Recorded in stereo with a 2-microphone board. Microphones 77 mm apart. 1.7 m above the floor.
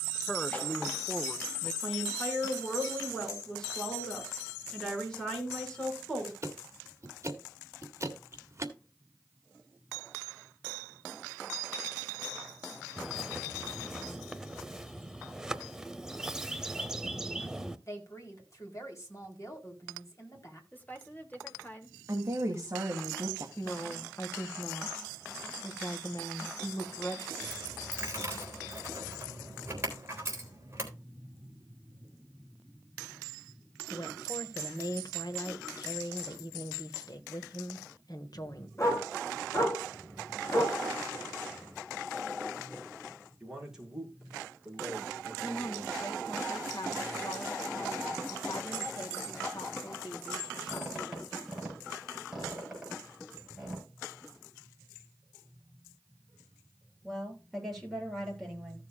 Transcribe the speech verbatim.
Her leaned forward. My entire worldly wealth was swallowed up, and I resigned myself both. They breathe through very small gill openings in the back. The spices of different kinds. I'm very sorry you did that. No, I think not, replied the man. You look dreadful. He went forth in a May twilight, carrying the evening beefsteak with him, and joined. He wanted to whoop the leg. Well, I guess you better ride up anyway.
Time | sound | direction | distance
0.3 | a woman speaking | 20° left (ahead or behind) | 1.1 m
1.8 | a woman speaking | 10° left (ahead or behind) | 6 m
6.4 | ticking | 35° right (ahead or behind) | 1.8 m
13.0 | a bird | 5° right (ahead or behind) | 0.8 m
17.9 | a woman speaking | 45° left (ahead or behind) | 3.5 m
20.7 | a woman speaking | 25° left (ahead or behind) | 3 m
22.1 | a woman speaking | 35° right (ahead or behind) | 2.0 m
23.6 | a woman speaking | 45° left (ahead or behind) | 1.8 m
27.4 | a dropped coin | 30° right (ahead or behind) | 3.5 m
33.9 | a woman speaking | 55° left (ahead or behind) | 1.5 m
38.8 | a dog barking | 40° left (ahead or behind) | 4.5 m
43.4 | a man speaking | 5° right (ahead or behind) | 6 m
45.4 | a woman speaking | 75° left (ahead or behind) | 1.9 m
50.7 | a squeak | 5° right (ahead or behind) | 8 m
57.0 | a woman speaking | centre (ahead or behind) | 8 m